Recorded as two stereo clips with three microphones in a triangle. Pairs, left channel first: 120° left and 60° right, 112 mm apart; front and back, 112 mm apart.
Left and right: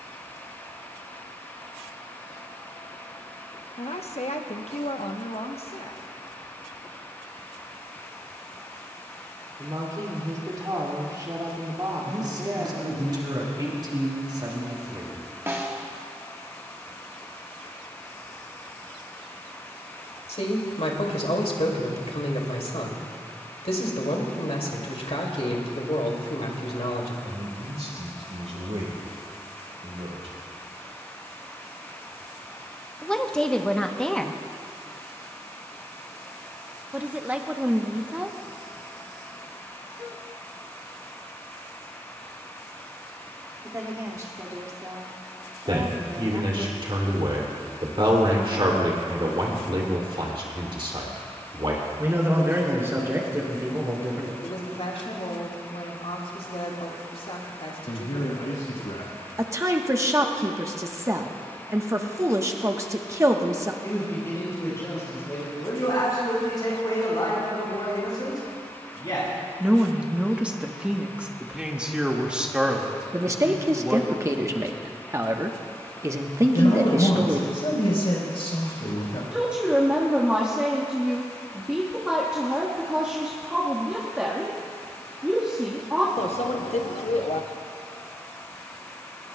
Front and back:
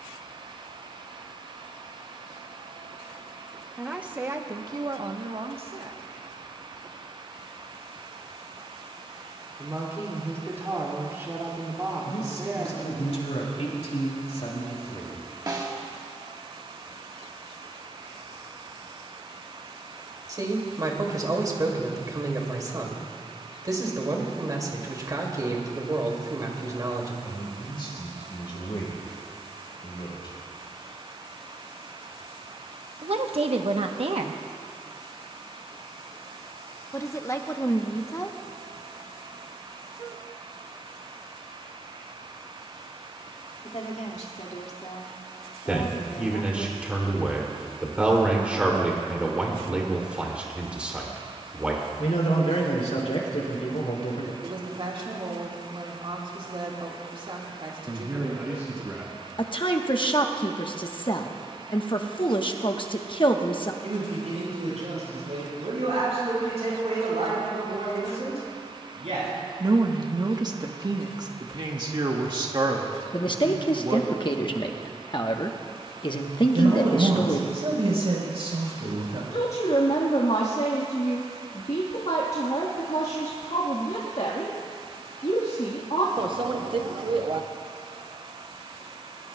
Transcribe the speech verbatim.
And I say, I think you are on the wrong set. The monkey and his guitar were shut up in the bottom. This yeah. is the winter of eighteen seventy-three. See, my book has always spoken of the coming of my son. This is the wonderful message which God gave to the world through Matthew's knowledge of him. In an instant he was awake and alert. What if David were not there? What is it like what one reads of? But then again, she said to herself. Then, even as she turned away, the bell rang sharply and a white label flashed into sight. White. We know that on very many subjects, different people hold different. It was the fashion of old when an ox was led over sacrifice to Jehovah. A time for shopkeepers to sell, and for foolish folks to kill themselves. He was beginning to adjust his way. Will you absolutely take away the life of a boy innocent? Yeah. No one had noticed the phoenix. The pains here were scarlet. The mistake his deprecators made, however, is in thinking that his story... Somebody said softly without... Don't you remember my saying to you, be polite to her because she's probably a fairy? You see, I thought someone didn't do it.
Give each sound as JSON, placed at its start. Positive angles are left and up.
{"t": 3.8, "sound": "a woman speaking", "azimuth_deg": 95, "distance_m": 1.0}
{"t": 9.6, "sound": "a woman speaking", "azimuth_deg": -115, "distance_m": 2.5}
{"t": 12.1, "sound": "a man speaking", "azimuth_deg": -10, "distance_m": 4.0}
{"t": 15.5, "sound": "a snare drum", "azimuth_deg": -125, "distance_m": 1.5}
{"t": 20.3, "sound": "a man speaking", "azimuth_deg": 125, "distance_m": 2.0}
{"t": 27.2, "sound": "a man speaking", "azimuth_deg": -40, "distance_m": 4.0}
{"t": 33.0, "sound": "a woman speaking", "azimuth_deg": -155, "distance_m": 1.0}
{"t": 36.9, "sound": "a woman speaking", "azimuth_deg": 0, "distance_m": 0.8}
{"t": 43.6, "sound": "a woman speaking", "azimuth_deg": 0, "distance_m": 2.0}
{"t": 45.7, "sound": "a man speaking", "azimuth_deg": -100, "distance_m": 3.0}
{"t": 52.0, "sound": "a man speaking", "azimuth_deg": 5, "distance_m": 3.0}
{"t": 54.4, "sound": "a woman speaking", "azimuth_deg": 145, "distance_m": 3.0}
{"t": 57.9, "sound": "a man speaking", "azimuth_deg": 115, "distance_m": 1.8}
{"t": 59.4, "sound": "a woman speaking", "azimuth_deg": -10, "distance_m": 1.1}
{"t": 63.8, "sound": "a man speaking", "azimuth_deg": -175, "distance_m": 6.5}
{"t": 65.6, "sound": "a man speaking", "azimuth_deg": 170, "distance_m": 6.0}
{"t": 69.6, "sound": "a woman speaking", "azimuth_deg": -140, "distance_m": 1.1}
{"t": 71.4, "sound": "a man speaking", "azimuth_deg": -140, "distance_m": 1.8}
{"t": 73.1, "sound": "a man speaking", "azimuth_deg": -10, "distance_m": 1.0}
{"t": 76.5, "sound": "a man speaking", "azimuth_deg": 155, "distance_m": 4.5}
{"t": 79.3, "sound": "a woman speaking", "azimuth_deg": 20, "distance_m": 1.6}
{"t": 86.2, "sound": "a microwave", "azimuth_deg": 135, "distance_m": 0.9}